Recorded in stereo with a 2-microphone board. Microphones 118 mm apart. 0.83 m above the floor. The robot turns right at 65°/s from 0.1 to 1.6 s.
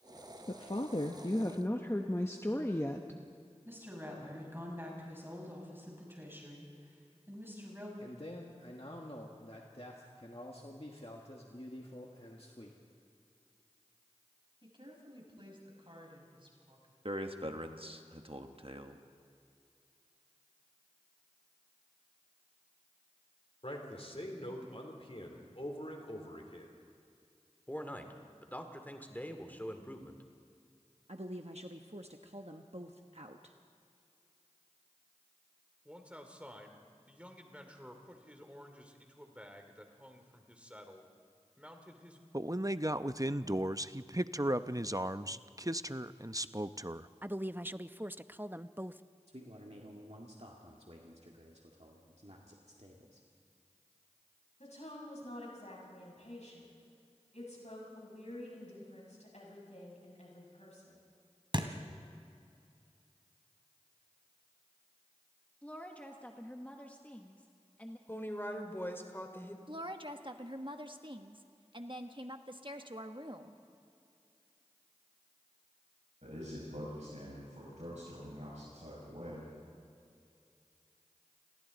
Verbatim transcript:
But, Father, you have not heard my story yet. Mister Rattler had gone back to his old office at the Treasury, and Mister Roper... And then I now know that death can also be felt as beautiful and sweet. He carefully placed the card in his pocket. Various veterans had told him tale. Write the same note on the piano over and over again. For night, the doctor thinks day will show improvement. I believe I shall be forced to call them both out. Once outside, the young adventurer put his oranges into a bag that hung from his saddle, mounted his... But when they got within doors, he picked her up in his arms, kissed her, and spoke to her. I believe I shall be forced to call them both... Sweetwater made only one stop on his way to Mister Gray's hotel, his knocks at the stables. The tone was not exactly impatient. It spoke a weary indifference to everything and every person. Laura dressed up in her mother's things, and then... Pony Rider boys caught the hit... Laura dressed up in her mother's things, and then came up the stairs to our room. That is his buddy standing for a drugstore on the opposite side of the way.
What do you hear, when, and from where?
0.5 s a woman speaking: 80° left, 1.0 m; by 3.2 s 150° left, 1.0 m
3.6 s a woman speaking: 20° right (ahead or behind), 6.5 m
8.0 s a man speaking: 55° left (ahead or behind), 1.7 m
14.6 s a woman speaking: 45° right (ahead or behind), 5.5 m
17.1 s a man speaking: 50° right (ahead or behind), 1.3 m
23.6 s a man speaking: 55° left (ahead or behind), 3.5 m
27.7 s a man speaking: 15° left (ahead or behind), 1.9 m
31.1 s a woman speaking: 65° right (ahead or behind), 1.0 m
35.9 s a man speaking: 10° right (ahead or behind), 2.5 m
42.3 s a man speaking: 30° right (ahead or behind), 0.6 m
47.2 s a woman speaking: 15° right (ahead or behind), 0.5 m
49.3 s a man speaking: 65° right (ahead or behind), 2 m
54.6 s a woman speaking: 70° left (ahead or behind), 7 m
61.5 s a thud: 45° right (ahead or behind), 1.7 m
65.6 s a woman speaking: 10° left (ahead or behind), 1.3 m
68.1 s a woman speaking: 20° left (ahead or behind), 2.5 m
69.7 s a woman speaking: 45° right (ahead or behind), 1.3 m
76.2 s a man speaking: 80° right, 6.5 m